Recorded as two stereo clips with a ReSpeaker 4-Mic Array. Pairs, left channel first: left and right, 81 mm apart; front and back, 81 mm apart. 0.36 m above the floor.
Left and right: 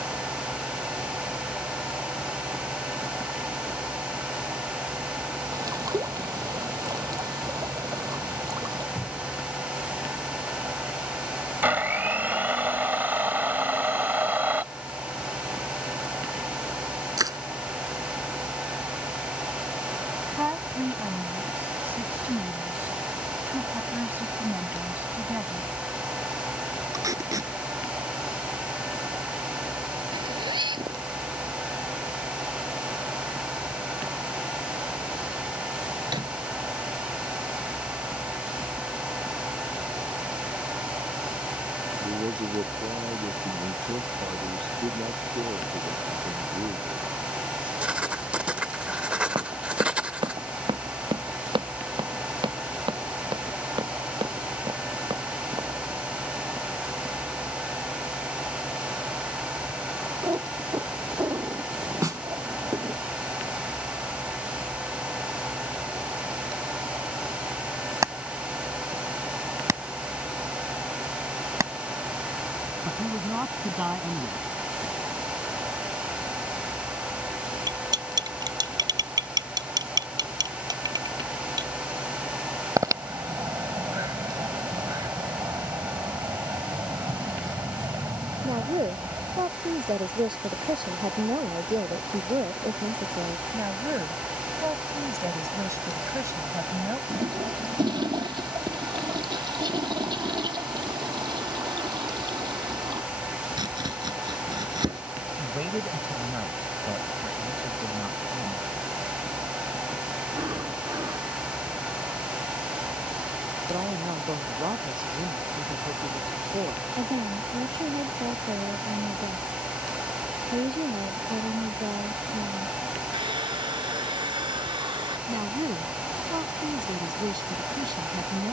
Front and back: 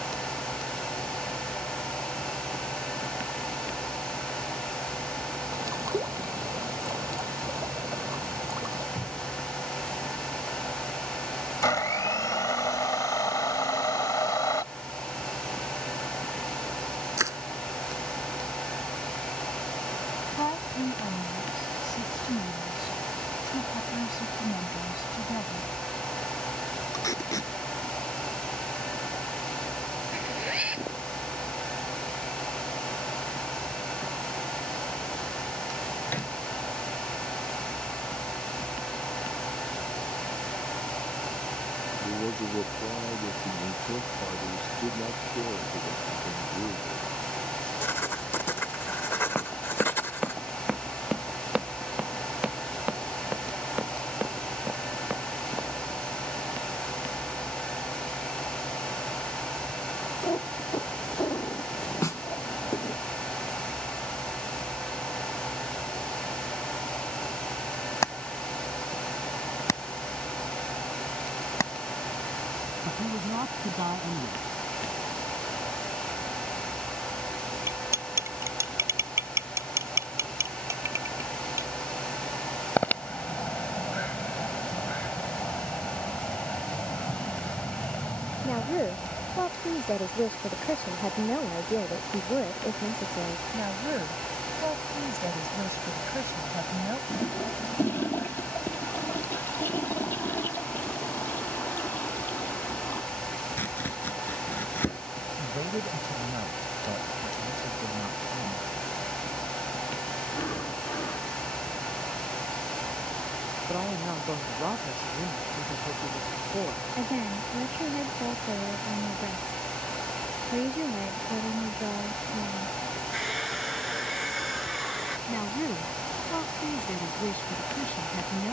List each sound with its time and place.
5.5 s a bird: 135° right
8.9 s a cupboard door: straight behind
11.6 s a blender: 30° right
17.2 s crushing: 130° right
20.4 s a woman speaking: 25° right
26.9 s tape being pulled: 45° right
30.1 s a zipper: 105° right
36.1 s a microwave: 65° right
42.0 s a man speaking: 75° right
47.8 s writing: 30° right
49.4 s running footsteps: 80° right; by 55.8 s 110° right
60.2 s a cat meowing: 45° right
62.0 s a snare drum: 50° right
68.0 s hammering: 45° right
72.8 s a man speaking: 160° right
77.7 s cutlery clinking: 125° right
82.8 s breathing: 60° right
88.4 s a woman speaking: 70° right
93.5 s a woman speaking: 130° right
97.1 s a toilet flushing: 65° right
103.6 s chopping: 65° right
105.4 s a man speaking: 160° right
110.2 s breathing: 50° right
113.7 s a woman speaking: 110° right
117.0 s a woman speaking: 110° right
123.1 s a hair dryer: 90° right
125.3 s a woman speaking: 70° right